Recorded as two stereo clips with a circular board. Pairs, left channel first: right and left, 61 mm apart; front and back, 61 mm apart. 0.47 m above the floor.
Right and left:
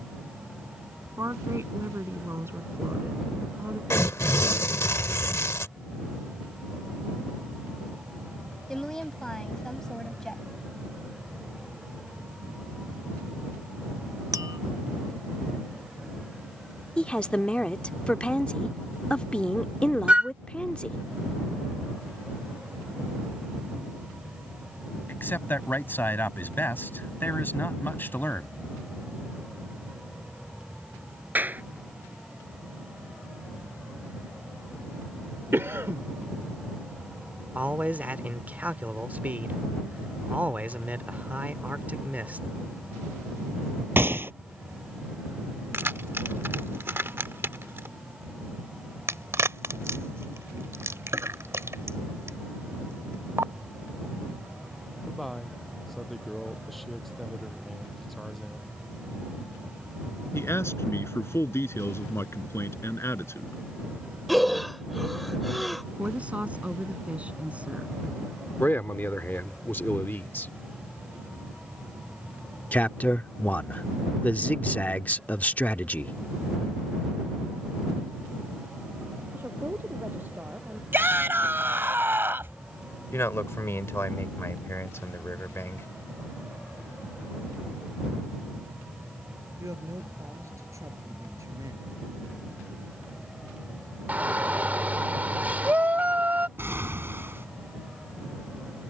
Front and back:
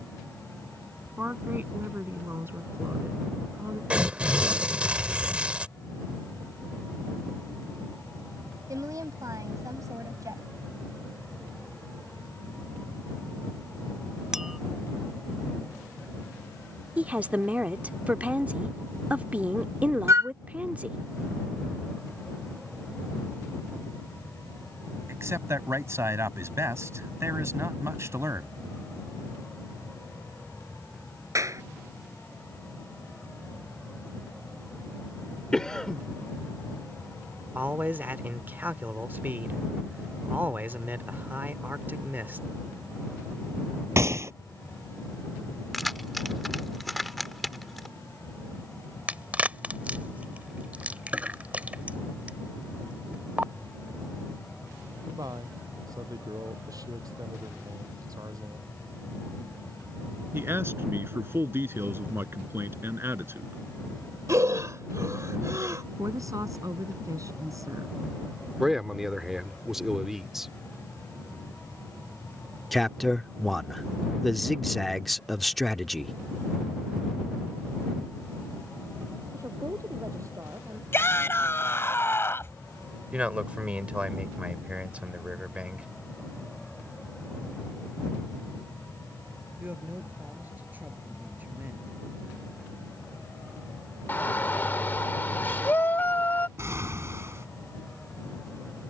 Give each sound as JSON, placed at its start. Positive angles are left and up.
{"t": 1.2, "sound": "a woman speaking", "azimuth_deg": 120}
{"t": 3.9, "sound": "tearing paper", "azimuth_deg": -115}
{"t": 8.7, "sound": "a woman speaking", "azimuth_deg": -170}
{"t": 14.3, "sound": "tapping", "azimuth_deg": 95}
{"t": 17.0, "sound": "a woman speaking", "azimuth_deg": -145}
{"t": 20.1, "sound": "a flute", "azimuth_deg": 155}
{"t": 25.1, "sound": "a man speaking", "azimuth_deg": -145}
{"t": 31.4, "sound": "a clap", "azimuth_deg": 150}
{"t": 35.5, "sound": "a cough", "azimuth_deg": 75}
{"t": 37.5, "sound": "a man speaking", "azimuth_deg": 140}
{"t": 44.0, "sound": "a gunshot", "azimuth_deg": 140}
{"t": 45.7, "sound": "keys jangling", "azimuth_deg": 90}
{"t": 49.1, "sound": "a crack", "azimuth_deg": 115}
{"t": 55.1, "sound": "a man speaking", "azimuth_deg": 180}
{"t": 60.3, "sound": "a man speaking", "azimuth_deg": -130}
{"t": 64.3, "sound": "breathing", "azimuth_deg": 180}
{"t": 66.0, "sound": "a woman speaking", "azimuth_deg": 155}
{"t": 68.6, "sound": "a man speaking", "azimuth_deg": -100}
{"t": 72.7, "sound": "a man speaking", "azimuth_deg": -90}
{"t": 79.3, "sound": "a woman speaking", "azimuth_deg": 145}
{"t": 80.9, "sound": "a shout", "azimuth_deg": 40}
{"t": 83.1, "sound": "a man speaking", "azimuth_deg": -115}
{"t": 89.6, "sound": "a man speaking", "azimuth_deg": 120}
{"t": 94.1, "sound": "a shout", "azimuth_deg": 40}
{"t": 96.6, "sound": "an explosion", "azimuth_deg": 140}